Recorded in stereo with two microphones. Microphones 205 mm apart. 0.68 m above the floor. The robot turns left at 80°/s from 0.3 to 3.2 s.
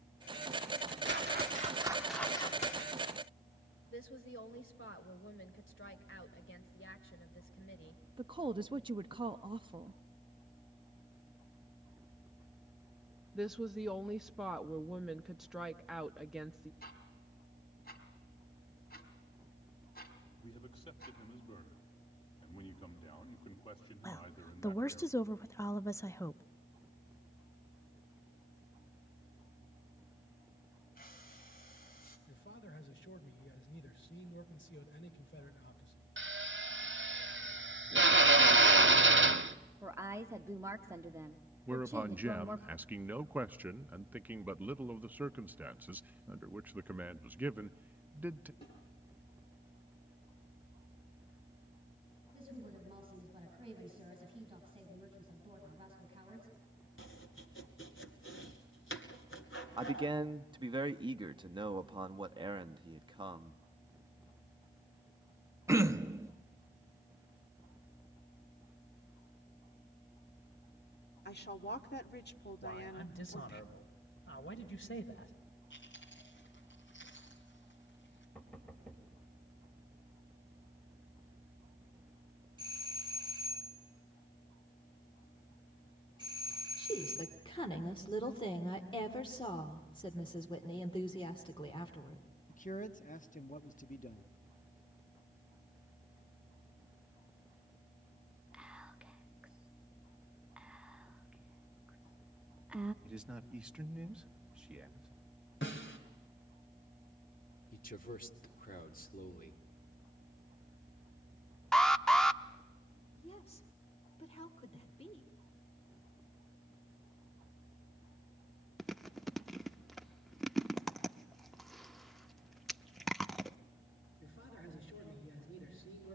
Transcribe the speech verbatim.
This was the only spot where women could strike out against the action of this committee. The cold is what you would call awful. This was the only spot where women could strike out against the... We have accepted him as burner. And when you come down, you can question well, either in the worst is over with all of us, I hope. Your father has assured me he has neither seen nor concealed any Confederate officer. Her eyes had blue marks under them. Whereupon Jem, asking no question and thinking but little of the circumstances under which the command was given, did... T this report of Malsing is but a craving, sir, as if he doth save the merchants of Dorth and rascal cowards. I began to be very eager to know upon what errand he had come. I shall walk that ridgepole, Diana. I'm dishonorable. Uh, why did you say that? She's the cunningest little thing I ever saw, said Missus Whitney enthusiastically afterward. The curates asked him what was to be done. It is not Eastern news? She asked. He traversed the crowd slowly. Yes, but how could that be? Your father has assured me he has neither seen nor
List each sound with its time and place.
1.1 s a whoosh: 95° right, 1.6 m; by 2.9 s 115° left, 1.6 m
3.9 s a woman speaking: 75° left (ahead or behind), 2.5 m
8.2 s a woman speaking: 25° right (ahead or behind), 0.5 m
13.3 s a woman speaking: centre (ahead or behind), 0.6 m
16.8 s ticking: 50° left (ahead or behind), 4 m
20.4 s a man speaking: 30° left (ahead or behind), 1.8 m
24.0 s a woman speaking: 15° left (ahead or behind), 0.5 m
30.9 s breathing: 45° left (ahead or behind), 4 m
32.3 s a man speaking: 65° left (ahead or behind), 3 m
36.2 s a drill: 65° right (ahead or behind), 0.9 m
39.8 s a woman speaking: 15° right (ahead or behind), 1.1 m
41.7 s a man speaking: 10° right (ahead or behind), 0.6 m
48.6 s a snare drum: 25° left (ahead or behind), 8.5 m
52.3 s a woman speaking: 25° right (ahead or behind), 4.5 m
57.0 s chopping: 80° left, 2.5 m
59.8 s a man speaking: 25° right (ahead or behind), 0.8 m
65.7 s throat clearing: 15° right (ahead or behind), 0.9 m
71.2 s a woman speaking: 55° left (ahead or behind), 1.5 m
72.6 s a man speaking: 75° left (ahead or behind), 3.5 m
75.7 s chewing: 70° left (ahead or behind), 4 m
78.3 s knocking: 5° left (ahead or behind), 3 m
82.6 s a doorbell: 20° right (ahead or behind), 2.5 m
86.8 s a woman speaking: 25° left (ahead or behind), 2 m
92.5 s a man speaking: 40° left (ahead or behind), 1.0 m
98.5 s whispering: 5° right (ahead or behind), 0.8 m
103.0 s a man speaking: 5° right (ahead or behind), 1.1 m
105.6 s a snare drum: 70° left (ahead or behind), 3.5 m
107.7 s a man speaking: 45° left (ahead or behind), 2 m
111.7 s an alarm: centre (ahead or behind), 0.7 m
113.2 s a woman speaking: 30° left (ahead or behind), 2.5 m
118.8 s chewing: centre (ahead or behind), 0.7 m
124.2 s a man speaking: 70° left (ahead or behind), 9 m